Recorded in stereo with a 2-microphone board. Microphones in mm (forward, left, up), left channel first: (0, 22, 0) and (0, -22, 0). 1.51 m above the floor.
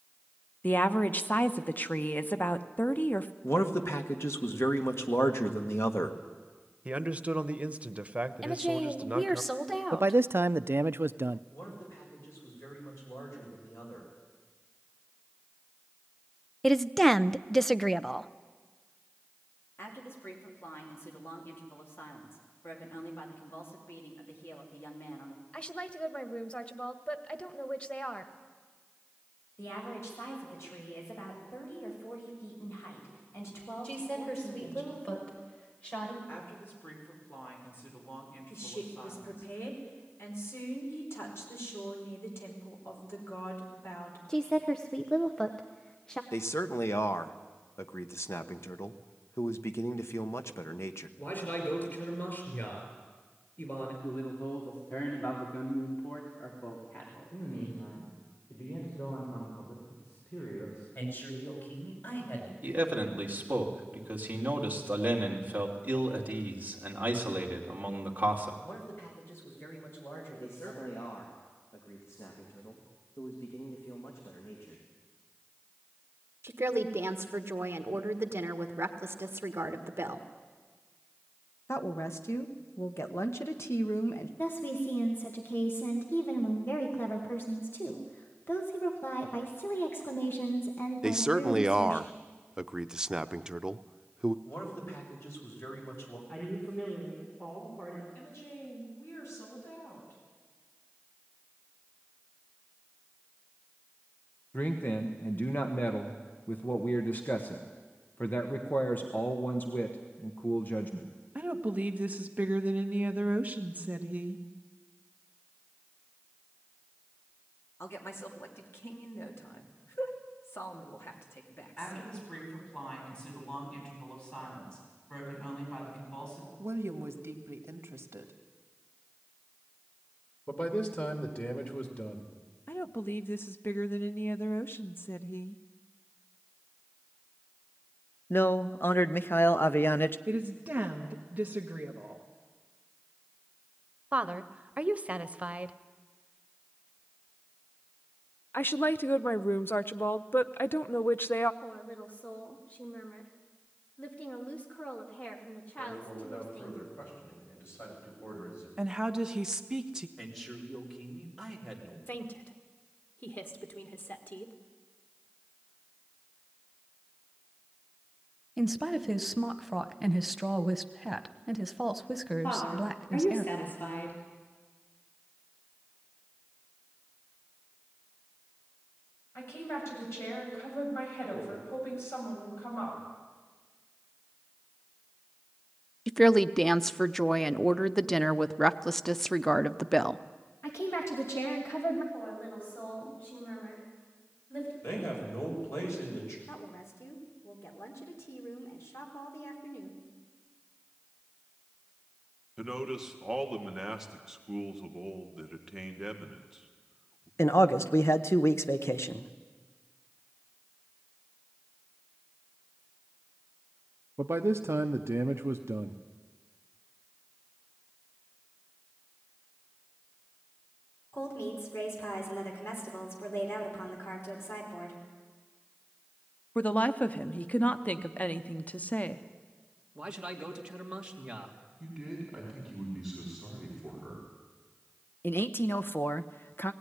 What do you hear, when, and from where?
0.6 s a woman speaking: 40° left (ahead or behind), 0.9 m
3.4 s a man speaking: 75° left (ahead or behind), 1.6 m
6.8 s a man speaking: 35° right (ahead or behind), 0.8 m
8.4 s a woman speaking: centre (ahead or behind), 1.4 m
9.9 s a man speaking: 65° right (ahead or behind), 0.5 m
11.5 s a man speaking: 85° left, 7.5 m
16.6 s a woman speaking: 5° left (ahead or behind), 0.6 m
19.8 s a woman speaking: 65° left (ahead or behind), 3.5 m
25.5 s a woman speaking: 25° left (ahead or behind), 1.4 m
29.6 s a woman speaking: 85° left, 6.5 m
33.8 s a woman speaking: 30° left (ahead or behind), 6.5 m
36.3 s a woman speaking: 50° left (ahead or behind), 6 m
38.5 s a woman speaking: 70° left (ahead or behind), 5 m
44.3 s a woman speaking: 15° left (ahead or behind), 0.9 m
46.3 s a man speaking: 80° left, 1.1 m
51.2 s a man speaking: 45° left (ahead or behind), 5.5 m
54.0 s a man speaking: 55° left (ahead or behind), 3 m
57.3 s a man speaking: 65° left (ahead or behind), 5.5 m
61.0 s a man speaking: 55° left (ahead or behind), 6 m
62.6 s a man speaking: 35° right (ahead or behind), 3 m
68.6 s a man speaking: 60° left (ahead or behind), 6 m
70.4 s a man speaking: 85° left, 3 m
76.4 s a woman speaking: 65° right (ahead or behind), 1.6 m
81.7 s a woman speaking: 85° left, 1.5 m
84.4 s a woman speaking: 55° left (ahead or behind), 1.9 m
91.0 s a man speaking: 15° right (ahead or behind), 0.6 m
94.5 s a man speaking: 75° left (ahead or behind), 5.5 m
96.3 s a man speaking: 20° left (ahead or behind), 5 m
98.2 s a woman speaking: 85° left, 8 m
104.5 s a man speaking: 45° left (ahead or behind), 1.3 m
111.3 s a woman speaking: 35° right (ahead or behind), 1.6 m
117.8 s a woman speaking: 70° left (ahead or behind), 3 m
121.8 s a woman speaking: 25° left (ahead or behind), 10 m
126.6 s a woman speaking: 70° right (ahead or behind), 1.9 m
130.5 s a man speaking: 45° left (ahead or behind), 2.0 m
132.7 s a woman speaking: 55° left (ahead or behind), 0.9 m
138.3 s a man speaking: 55° left (ahead or behind), 0.7 m
140.3 s a woman speaking: 35° right (ahead or behind), 1.5 m
144.1 s a woman speaking: 30° right (ahead or behind), 0.8 m
148.5 s a woman speaking: 55° left (ahead or behind), 0.6 m
151.6 s a woman speaking: 35° left (ahead or behind), 2.5 m
155.8 s a man speaking: 65° left (ahead or behind), 8 m
158.8 s a woman speaking: 15° right (ahead or behind), 1.3 m
160.2 s a man speaking: centre (ahead or behind), 3.5 m
162.1 s a woman speaking: 50° left (ahead or behind), 1.8 m
168.6 s a woman speaking: 5° right (ahead or behind), 1.0 m
172.4 s a woman speaking: 45° left (ahead or behind), 4.5 m
179.3 s a woman speaking: 70° left (ahead or behind), 7.5 m
186.1 s a woman speaking: 5° left (ahead or behind), 0.6 m
190.6 s a woman speaking: 85° left, 2.5 m
192.1 s a woman speaking: 45° left (ahead or behind), 10 m
194.8 s a man speaking: 80° left, 7 m
196.5 s a woman speaking: 80° left, 3.5 m
202.6 s a man speaking: 10° right (ahead or behind), 1.7 m
207.4 s a man speaking: 85° left, 0.9 m
214.2 s a man speaking: 70° right (ahead or behind), 0.7 m
221.1 s a woman speaking: 70° left (ahead or behind), 5.5 m
226.6 s a woman speaking: 35° left (ahead or behind), 0.8 m
229.9 s a man speaking: 20° right (ahead or behind), 2.5 m
231.8 s a man speaking: centre (ahead or behind), 4.5 m
235.2 s a man speaking: 55° left (ahead or behind), 0.8 m